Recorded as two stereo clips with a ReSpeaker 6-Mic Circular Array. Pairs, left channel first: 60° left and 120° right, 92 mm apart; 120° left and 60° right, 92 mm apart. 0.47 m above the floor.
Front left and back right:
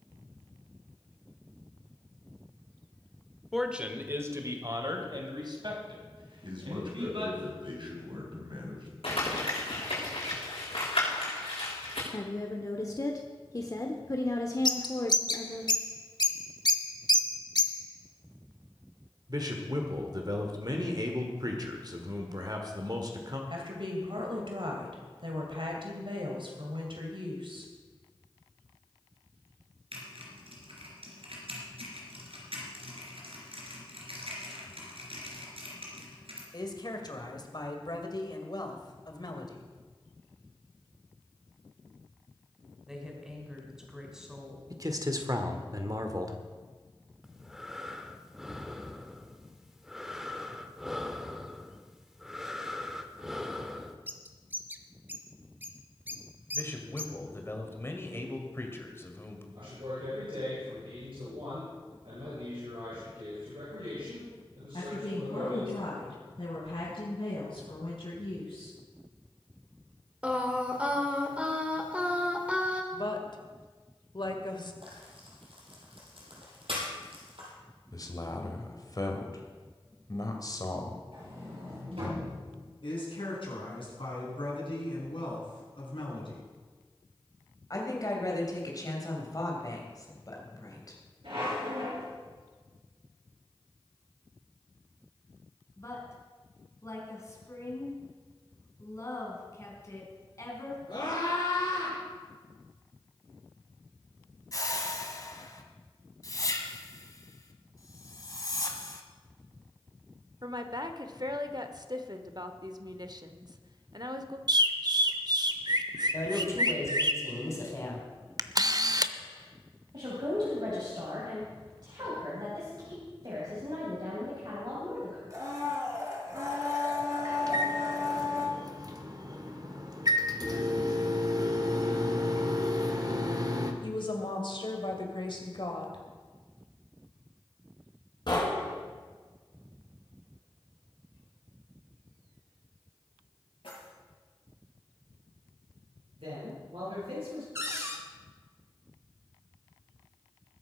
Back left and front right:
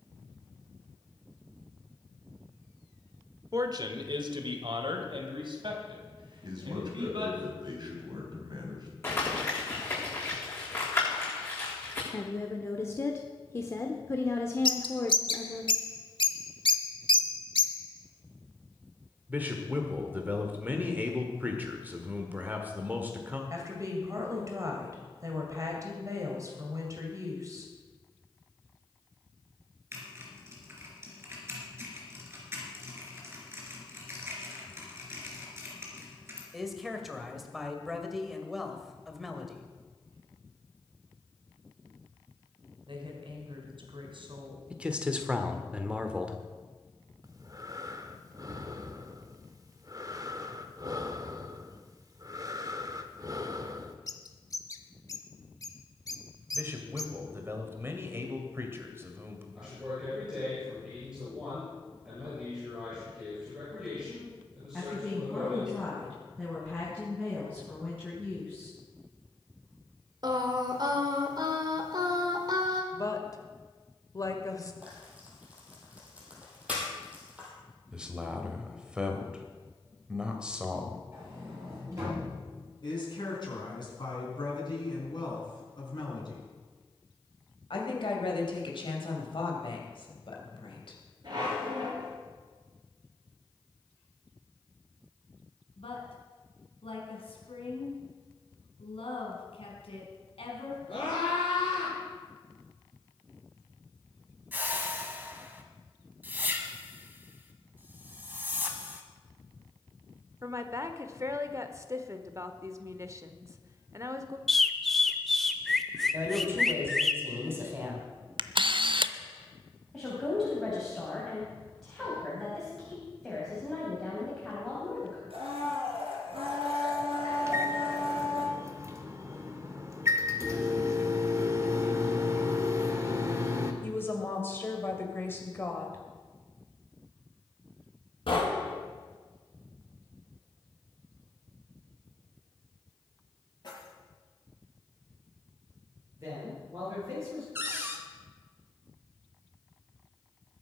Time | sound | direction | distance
3.5 | a man speaking | 30° right | 1.3 m
6.4 | a man speaking | 95° right | 3.5 m
9.0 | crumpling | 55° left | 6.5 m
12.1 | a woman speaking | 75° left | 1.1 m
14.7 | a bird | 95° left | 1.1 m
19.3 | a man speaking | 125° right | 1.6 m
23.5 | a woman speaking | 110° right | 2.5 m
29.9 | typing on a keyboard | 125° right | 3 m
36.5 | a man speaking | 30° left | 1.9 m
42.9 | a woman speaking | 35° right | 3 m
44.7 | a man speaking | 130° right | 1.3 m
47.2 | breathing | 35° right | 1.0 m
54.1 | a bird | 170° left | 0.9 m
56.5 | a man speaking | straight ahead | 2 m
59.5 | a man speaking | 140° right | 8 m
64.7 | a woman speaking | 45° left | 4 m
70.2 | singing | 45° right | 1.9 m
72.9 | a woman speaking | 75° left | 1.7 m
74.8 | frying | 135° right | 4 m
77.9 | a man speaking | 20° left | 1.9 m
81.1 | a sliding door | 120° right | 8 m
82.8 | a man speaking | 85° left | 5 m
87.7 | a woman speaking | 105° left | 3 m
91.2 | a squeak | 100° right | 6 m
95.8 | a woman speaking | 115° left | 4 m
100.9 | a scream | 95° left | 7.5 m
104.5 | a whoosh | 10° left | 1.4 m
110.4 | a woman speaking | 105° right | 1.0 m
114.5 | a bird | 150° right | 0.8 m
116.1 | a woman speaking | 5° left | 3 m
118.4 | a camera shutter | 75° right | 0.5 m
119.9 | a woman speaking | 155° right | 3.5 m
125.3 | a blender | 70° right | 4 m
127.5 | a microwave | 105° right | 1.3 m
133.8 | a woman speaking | 55° left | 2.5 m
138.3 | knocking | 95° left | 4.5 m
143.6 | keys jangling | 80° left | 6.5 m
146.2 | a man speaking | 120° right | 8 m
147.6 | a cupboard door | 100° right | 1.5 m